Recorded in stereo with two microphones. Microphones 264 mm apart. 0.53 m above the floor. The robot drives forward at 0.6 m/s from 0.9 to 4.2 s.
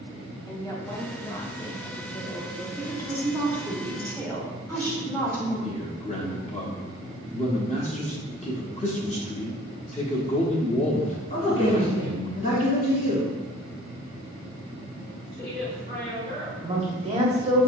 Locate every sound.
0.5 s a woman speaking: 10° left (ahead or behind), 0.8 m
2.8 s a woman speaking: 10° left (ahead or behind), 0.9 m; by 5.5 s 5° left (ahead or behind), 1.4 m
5.6 s a man speaking: 25° left (ahead or behind), 0.8 m
11.3 s a man speaking: 25° left (ahead or behind), 1.5 m
15.3 s a woman speaking: 35° left (ahead or behind), 1.8 m
16.6 s a woman speaking: 25° right (ahead or behind), 0.8 m